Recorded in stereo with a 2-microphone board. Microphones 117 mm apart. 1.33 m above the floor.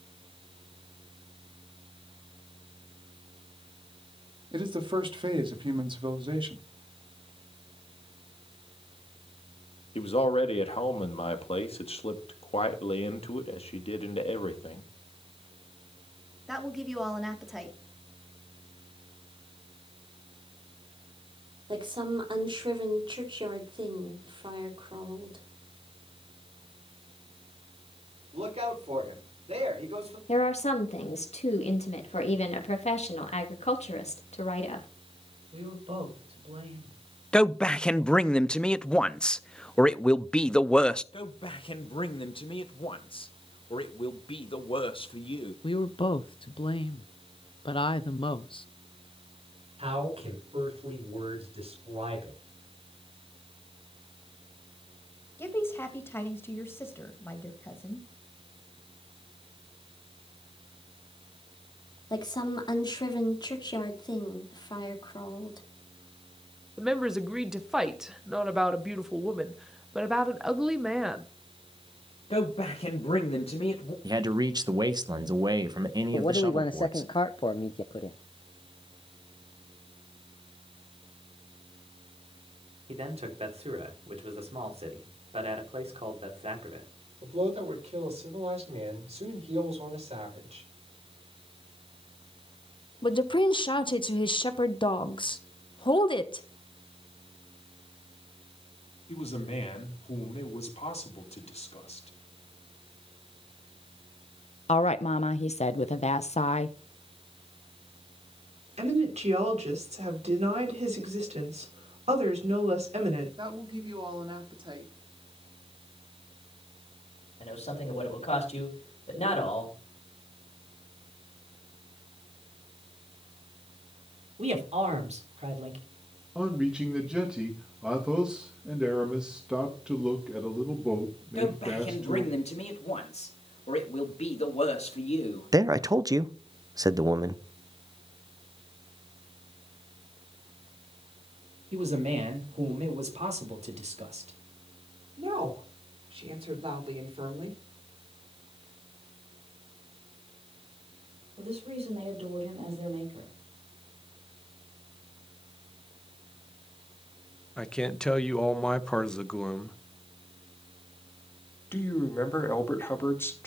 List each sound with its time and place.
4.5 s a man speaking: 50° right (ahead or behind), 2.5 m
9.9 s a man speaking: 60° left (ahead or behind), 1.6 m
16.5 s a woman speaking: centre (ahead or behind), 2.5 m
21.7 s a woman speaking: 45° right (ahead or behind), 3.5 m
28.3 s a man speaking: 70° right (ahead or behind), 5.5 m
30.3 s a woman speaking: 80° left, 2.5 m
35.5 s a woman speaking: 65° right (ahead or behind), 6.5 m
37.3 s a man speaking: 10° left (ahead or behind), 0.5 m
41.1 s a man speaking: 50° left (ahead or behind), 1.3 m
45.6 s a woman speaking: 50° left (ahead or behind), 0.5 m
49.8 s a man speaking: 65° right (ahead or behind), 8 m
55.4 s a woman speaking: 20° left (ahead or behind), 2 m
62.1 s a woman speaking: 40° left (ahead or behind), 2.5 m
66.8 s a woman speaking: 5° right (ahead or behind), 1.0 m
72.3 s a man speaking: 60° left (ahead or behind), 1.9 m
74.0 s a man speaking: 40° right (ahead or behind), 0.9 m
76.1 s a man speaking: 50° left (ahead or behind), 0.6 m
82.9 s a man speaking: 65° right (ahead or behind), 3 m
87.2 s a man speaking: 70° right (ahead or behind), 6.5 m
93.0 s a woman speaking: 45° left (ahead or behind), 1.1 m
99.1 s a man speaking: 70° left (ahead or behind), 3.5 m
104.7 s a woman speaking: 80° left, 0.6 m
108.8 s a woman speaking: 90° right, 4 m
113.4 s a woman speaking: 45° right (ahead or behind), 3 m
117.4 s a man speaking: 75° left (ahead or behind), 4 m
124.4 s a man speaking: 85° right, 4 m
126.3 s a man speaking: 5° right (ahead or behind), 2.0 m
131.3 s a man speaking: 80° left, 3 m
135.5 s a man speaking: 35° right (ahead or behind), 0.7 m
141.7 s a man speaking: 85° right, 3.5 m
145.2 s a woman speaking: 60° right (ahead or behind), 4.5 m
151.4 s a woman speaking: 70° right (ahead or behind), 7 m
157.6 s a man speaking: 5° left (ahead or behind), 0.9 m
161.7 s a man speaking: 20° left (ahead or behind), 2 m